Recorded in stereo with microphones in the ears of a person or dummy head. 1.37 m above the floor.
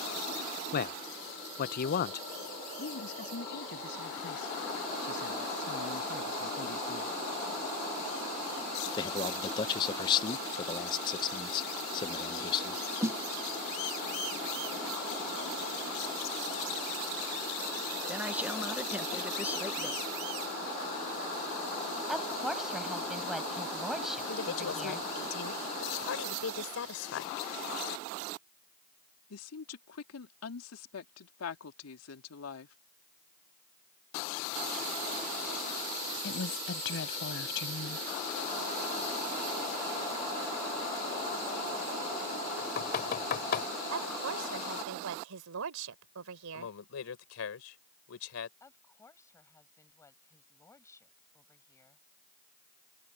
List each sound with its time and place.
0.7 s a man speaking: 50° left (ahead or behind)
2.8 s a man speaking: 60° left (ahead or behind)
9.0 s a man speaking: 25° left (ahead or behind)
13.0 s a snare drum: 10° right (ahead or behind)
18.1 s a man speaking: 10° right (ahead or behind)
22.1 s a woman speaking: centre (ahead or behind)
24.3 s a woman speaking: 80° left
29.3 s a woman speaking: 85° left
36.2 s a woman speaking: 65° left (ahead or behind)
42.6 s knocking: 55° left (ahead or behind)
43.9 s a woman speaking: 75° right (ahead or behind)
46.5 s a man speaking: 85° left
48.6 s a woman speaking: 20° left (ahead or behind)